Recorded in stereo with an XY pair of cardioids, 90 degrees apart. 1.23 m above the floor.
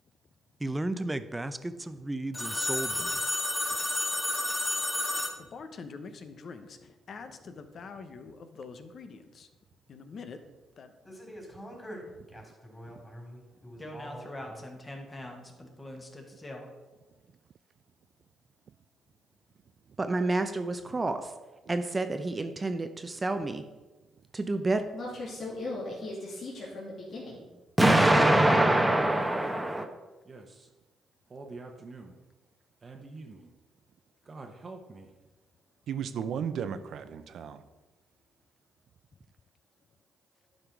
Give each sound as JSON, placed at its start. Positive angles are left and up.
{"t": 0.6, "sound": "a man speaking", "azimuth_deg": -10, "distance_m": 0.6}
{"t": 2.3, "sound": "a phone ringing", "azimuth_deg": 25, "distance_m": 1.4}
{"t": 5.4, "sound": "a man speaking", "azimuth_deg": 60, "distance_m": 0.9}
{"t": 11.1, "sound": "a man speaking", "azimuth_deg": 20, "distance_m": 4.0}
{"t": 13.8, "sound": "a man speaking", "azimuth_deg": 25, "distance_m": 1.9}
{"t": 20.0, "sound": "a woman speaking", "azimuth_deg": -20, "distance_m": 0.6}
{"t": 24.9, "sound": "a woman speaking", "azimuth_deg": 60, "distance_m": 2.5}
{"t": 27.8, "sound": "an explosion", "azimuth_deg": -5, "distance_m": 0.9}
{"t": 30.2, "sound": "a man speaking", "azimuth_deg": -30, "distance_m": 1.0}
{"t": 35.9, "sound": "a man speaking", "azimuth_deg": -65, "distance_m": 0.7}